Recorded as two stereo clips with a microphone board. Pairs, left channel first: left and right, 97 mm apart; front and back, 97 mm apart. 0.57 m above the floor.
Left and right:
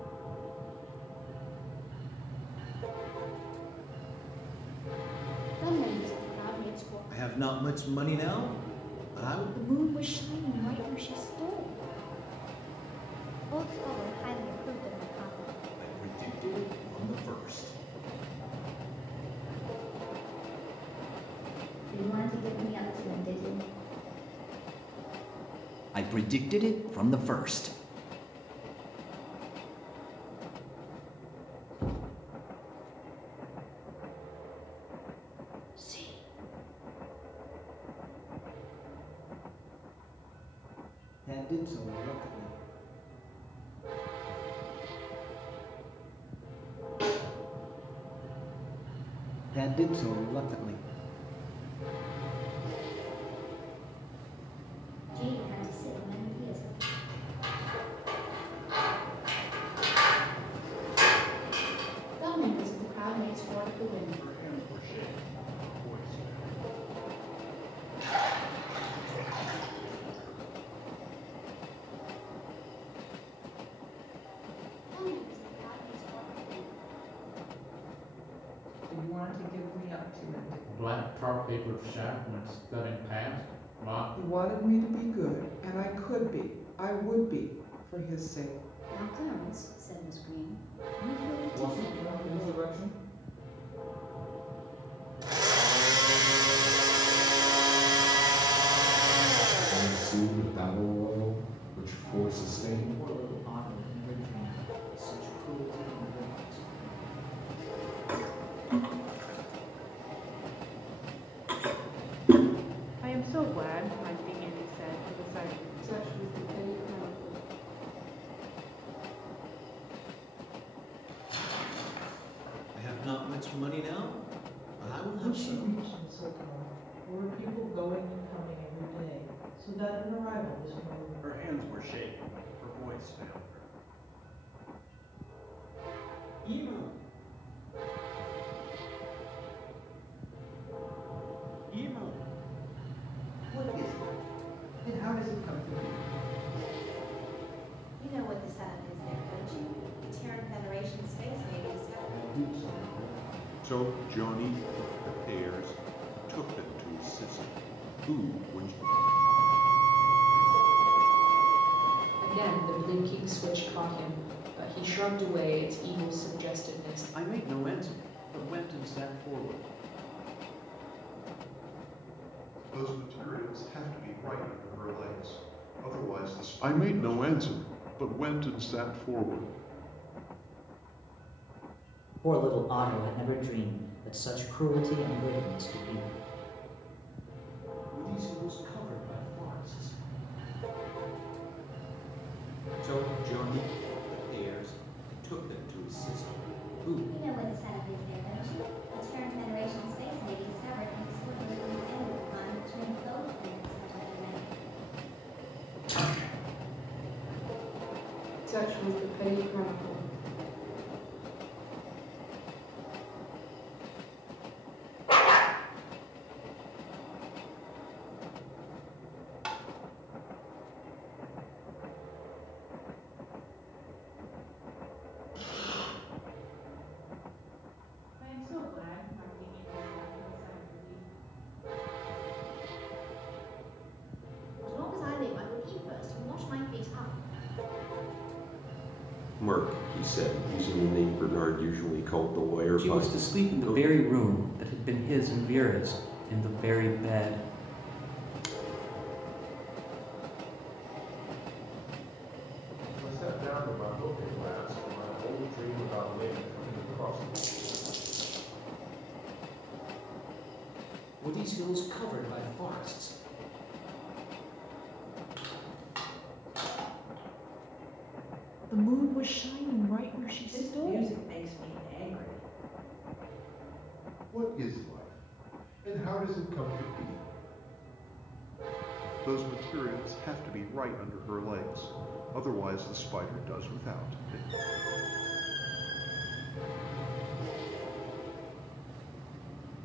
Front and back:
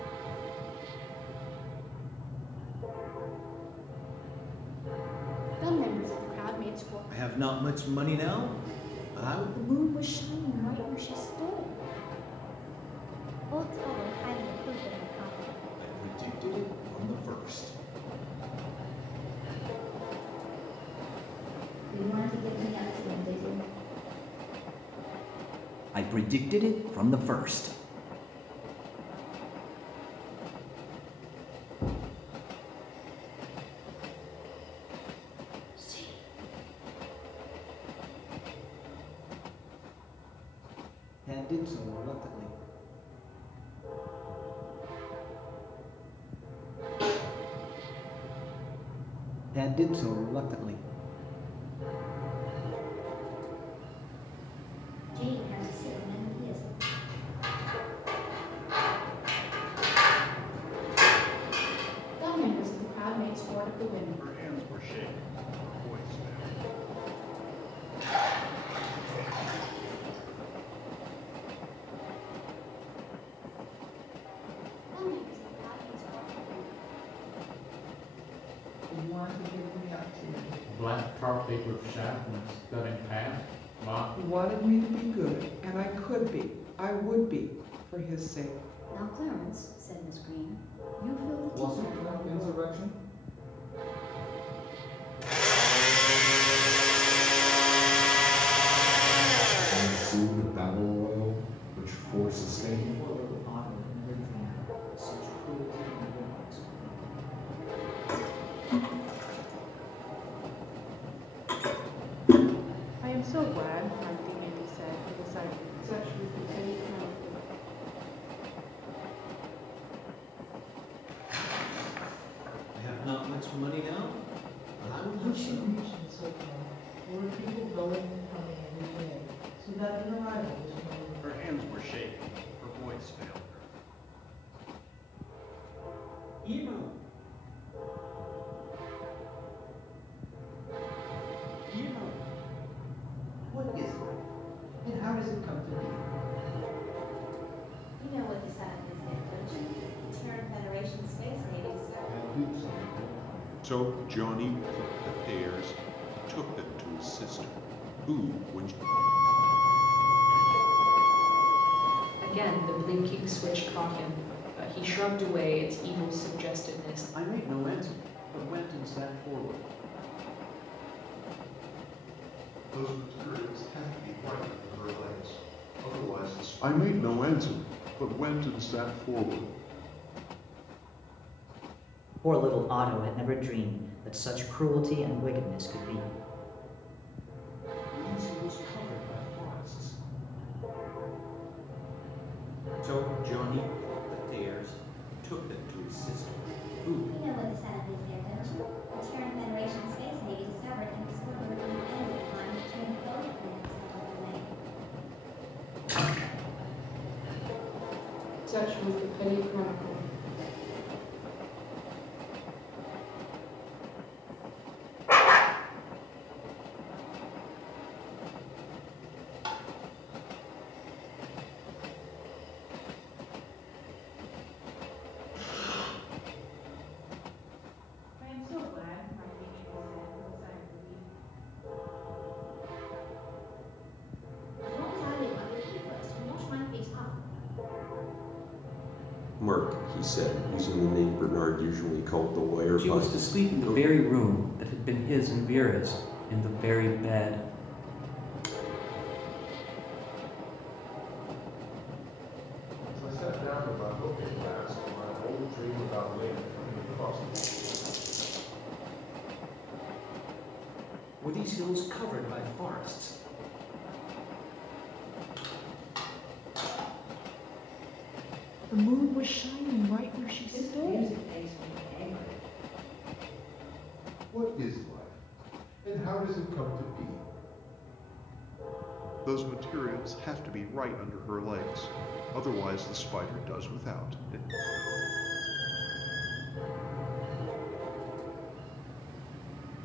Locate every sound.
5.6 s a woman speaking: 140° left, 1.0 m; by 7.0 s 75° left, 1.3 m
7.1 s a man speaking: 130° left, 0.9 m
9.6 s a woman speaking: 15° right, 0.9 m
13.5 s a woman speaking: 150° left, 0.6 m
15.8 s a man speaking: 30° left, 1.6 m
21.9 s a woman speaking: 165° left, 1.6 m
25.9 s a man speaking: 160° left, 0.6 m
31.8 s a thud: straight ahead, 1.0 m
35.8 s whispering: 10° left, 2 m
41.3 s a man speaking: 65° left, 1.3 m
47.0 s a snare drum: 165° right, 4 m
49.5 s a man speaking: 135° left, 0.6 m
55.1 s a woman speaking: 135° right, 4 m
56.8 s scissors: 130° right, 2.5 m
62.2 s a woman speaking: 40° right, 2.5 m
64.2 s a man speaking: 80° left, 1.4 m
68.0 s a splash: 135° right, 2 m
74.9 s a woman speaking: 135° left, 1.8 m
78.9 s a woman speaking: 10° left, 3.5 m
80.7 s a man speaking: 55° right, 1.2 m
84.2 s a woman speaking: 105° left, 1.2 m
88.9 s a woman speaking: 55° left, 1.3 m
91.5 s a man speaking: 140° right, 4 m
95.2 s a blender: 80° right, 0.6 m
99.7 s a man speaking: 125° left, 1.6 m
103.0 s a man speaking: 5° left, 3.5 m
108.1 s a toilet flushing: 40° right, 0.6 m
113.0 s a woman speaking: 155° right, 0.7 m
115.8 s a woman speaking: 120° right, 1.8 m
121.1 s tearing paper: 105° left, 1.6 m
122.8 s a man speaking: straight ahead, 1.6 m
125.2 s a woman speaking: 125° right, 4.5 m
131.2 s a man speaking: 85° right, 1.3 m
136.4 s a man speaking: 105° left, 1.8 m
141.7 s a man speaking: 145° right, 0.8 m
143.5 s a man speaking: 145° right, 3.5 m
148.0 s a woman speaking: straight ahead, 2.5 m
152.1 s a man speaking: 65° left, 3 m
153.6 s a man speaking: 90° left, 0.8 m
158.8 s a flute: 35° left, 1.5 m
162.2 s a woman speaking: 75° right, 1.6 m
167.1 s a man speaking: 175° right, 1.0 m
172.7 s a man speaking: 5° left, 3 m
176.6 s a man speaking: 10° left, 0.8 m
182.2 s a man speaking: 100° left, 1.1 m
187.9 s a man speaking: 40° right, 1.3 m
192.8 s a man speaking: 55° left, 1.1 m
197.1 s a woman speaking: 140° right, 4.5 m
203.6 s a splash: 105° left, 1.4 m
208.5 s a woman speaking: 30° left, 1.7 m
215.1 s a dog barking: 65° left, 0.8 m
219.4 s tapping: 170° right, 0.7 m
225.3 s breathing: 60° left, 1.5 m
228.2 s a woman speaking: 130° right, 1.7 m
234.6 s a woman speaking: 10° right, 2 m
239.4 s a man speaking: 25° left, 0.9 m
242.8 s a man speaking: 45° right, 0.9 m
248.4 s a finger snap: 10° right, 0.7 m
252.9 s a man speaking: 30° right, 2.5 m
257.4 s crumpling: 55° right, 1.2 m
261.2 s a man speaking: 70° left, 1.5 m
265.4 s crushing: 25° right, 1.8 m
268.7 s a woman speaking: 50° left, 0.8 m
270.5 s a woman speaking: straight ahead, 4 m
274.3 s a man speaking: 10° left, 2.5 m
279.3 s a man speaking: 95° right, 0.6 m
284.5 s a squeak: 95° right, 2 m